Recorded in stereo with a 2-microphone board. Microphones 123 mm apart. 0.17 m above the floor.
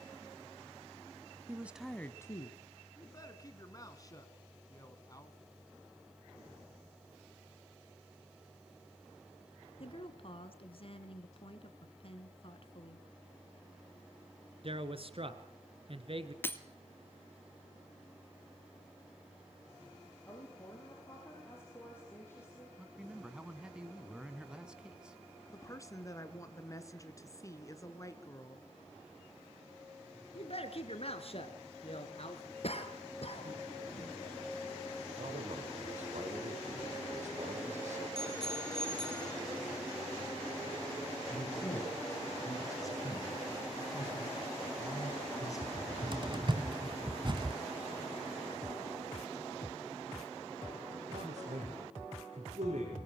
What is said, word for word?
He was tired, too. You better keep your mouth shut, yelled Alf. The girl paused, examining the point of her pen thoughtfully. Darrow was struck, and vaguely... Are we cornered, Papa? asked Horace anxiously. But remember how unhappy we were in her last case. The person that I want the messenger to see is a white girl. You better keep your mouth shut, yelled Alf. Including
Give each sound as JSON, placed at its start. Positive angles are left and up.
{"t": 1.5, "sound": "a woman speaking", "side_deg": -20, "distance_m": 1.0}
{"t": 3.0, "sound": "a man speaking", "side_deg": 30, "distance_m": 2.0}
{"t": 9.8, "sound": "a woman speaking", "side_deg": 50, "distance_m": 2.5}
{"t": 14.6, "sound": "a man speaking", "side_deg": -50, "distance_m": 2.0}
{"t": 16.4, "sound": "breaking glass", "side_deg": 15, "distance_m": 1.2}
{"t": 20.3, "sound": "a woman speaking", "side_deg": 20, "distance_m": 6.0}
{"t": 22.8, "sound": "a man speaking", "side_deg": -5, "distance_m": 1.8}
{"t": 25.5, "sound": "a woman speaking", "side_deg": 25, "distance_m": 1.8}
{"t": 30.4, "sound": "a man speaking", "side_deg": 55, "distance_m": 2.5}
{"t": 32.6, "sound": "a cough", "side_deg": 55, "distance_m": 3.0}
{"t": 35.2, "sound": "a man speaking", "side_deg": -70, "distance_m": 6.5}
{"t": 38.1, "sound": "a bicycle bell", "side_deg": 5, "distance_m": 6.0}
{"t": 41.3, "sound": "a man speaking", "side_deg": 25, "distance_m": 7.0}
{"t": 45.6, "sound": "a cupboard door", "side_deg": -40, "distance_m": 1.7}
{"t": 51.1, "sound": "a man speaking", "side_deg": -80, "distance_m": 7.5}